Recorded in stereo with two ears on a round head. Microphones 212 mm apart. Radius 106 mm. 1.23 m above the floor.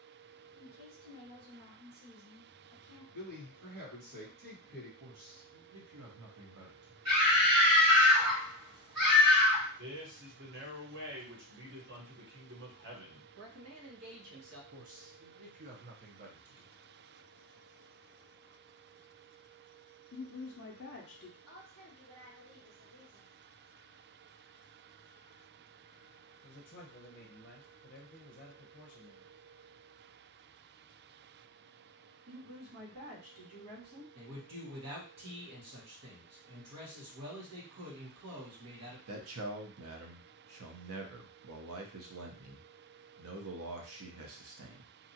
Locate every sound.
0.6 s a woman speaking: 40° right (ahead or behind), 1.4 m
3.1 s a man speaking: 75° right (ahead or behind), 1.8 m
5.0 s a man speaking: 65° right (ahead or behind), 0.8 m
7.0 s a scream: 75° right (ahead or behind), 2.0 m
9.8 s a man speaking: 50° right (ahead or behind), 1.1 m
13.4 s a man speaking: 70° right (ahead or behind), 1.0 m
14.7 s a man speaking: 35° right (ahead or behind), 0.7 m
20.1 s a woman speaking: 50° left (ahead or behind), 0.6 m
21.5 s a woman speaking: 80° right, 1.7 m
26.4 s a man speaking: 35° left (ahead or behind), 0.5 m
32.3 s a woman speaking: 65° right (ahead or behind), 1.5 m
34.1 s a man speaking: 70° right (ahead or behind), 1.5 m
39.1 s a man speaking: 65° right (ahead or behind), 0.7 m